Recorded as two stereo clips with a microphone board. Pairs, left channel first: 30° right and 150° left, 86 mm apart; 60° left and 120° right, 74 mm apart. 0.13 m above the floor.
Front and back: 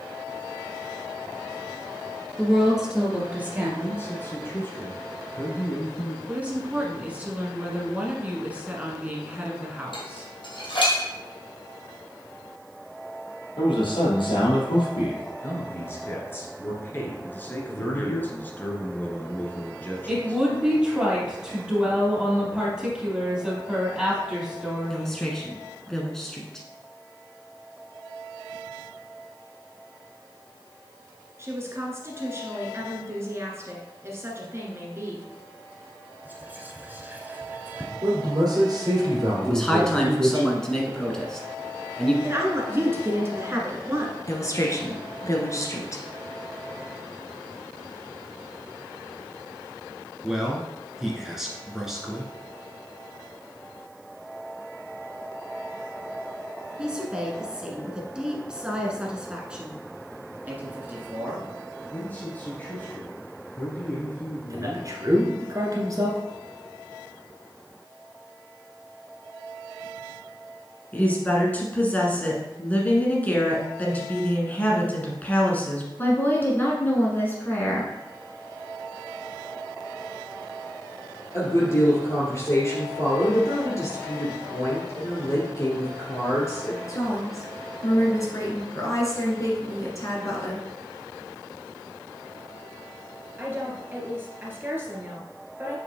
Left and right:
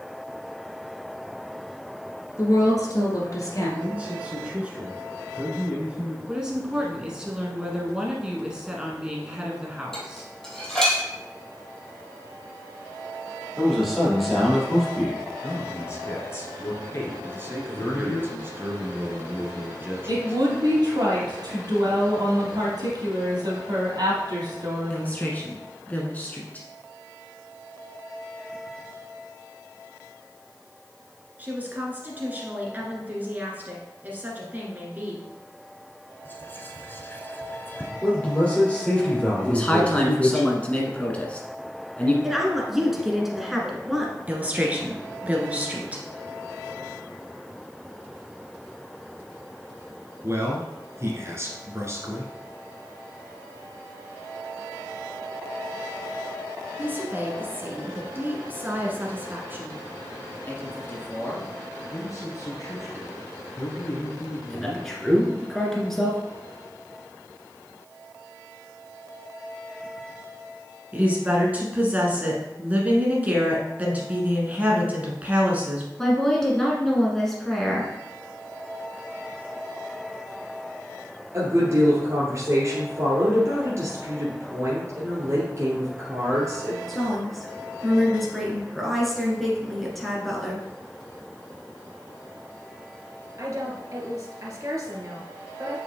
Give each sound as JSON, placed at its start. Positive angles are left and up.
{"t": 2.4, "sound": "a woman speaking", "azimuth_deg": 55, "distance_m": 1.8}
{"t": 3.8, "sound": "a man speaking", "azimuth_deg": -60, "distance_m": 1.3}
{"t": 6.3, "sound": "a woman speaking", "azimuth_deg": 180, "distance_m": 1.3}
{"t": 9.9, "sound": "dishes clattering", "azimuth_deg": -20, "distance_m": 2.5}
{"t": 13.6, "sound": "a man speaking", "azimuth_deg": -30, "distance_m": 3.0}
{"t": 15.4, "sound": "a man speaking", "azimuth_deg": 25, "distance_m": 2.0}
{"t": 17.2, "sound": "a man speaking", "azimuth_deg": -85, "distance_m": 1.4}
{"t": 20.1, "sound": "a woman speaking", "azimuth_deg": -130, "distance_m": 3.5}
{"t": 24.9, "sound": "a woman speaking", "azimuth_deg": 50, "distance_m": 1.1}
{"t": 31.4, "sound": "a woman speaking", "azimuth_deg": -170, "distance_m": 1.8}
{"t": 36.2, "sound": "whispering", "azimuth_deg": 100, "distance_m": 1.2}
{"t": 38.0, "sound": "a man speaking", "azimuth_deg": 130, "distance_m": 2.5}
{"t": 39.4, "sound": "a man speaking", "azimuth_deg": 40, "distance_m": 1.3}
{"t": 42.2, "sound": "a woman speaking", "azimuth_deg": 155, "distance_m": 1.5}
{"t": 44.3, "sound": "a woman speaking", "azimuth_deg": -60, "distance_m": 1.5}
{"t": 50.2, "sound": "a man speaking", "azimuth_deg": -125, "distance_m": 1.8}
{"t": 56.8, "sound": "a woman speaking", "azimuth_deg": -140, "distance_m": 1.5}
{"t": 60.5, "sound": "a man speaking", "azimuth_deg": 95, "distance_m": 2.0}
{"t": 61.9, "sound": "a man speaking", "azimuth_deg": 35, "distance_m": 1.7}
{"t": 64.5, "sound": "a man speaking", "azimuth_deg": 145, "distance_m": 2.0}
{"t": 70.9, "sound": "a woman speaking", "azimuth_deg": -80, "distance_m": 1.7}
{"t": 76.0, "sound": "a woman speaking", "azimuth_deg": -15, "distance_m": 1.6}
{"t": 81.3, "sound": "a woman speaking", "azimuth_deg": -80, "distance_m": 2.5}
{"t": 86.9, "sound": "a woman speaking", "azimuth_deg": -25, "distance_m": 2.0}
{"t": 93.4, "sound": "a woman speaking", "azimuth_deg": -150, "distance_m": 2.0}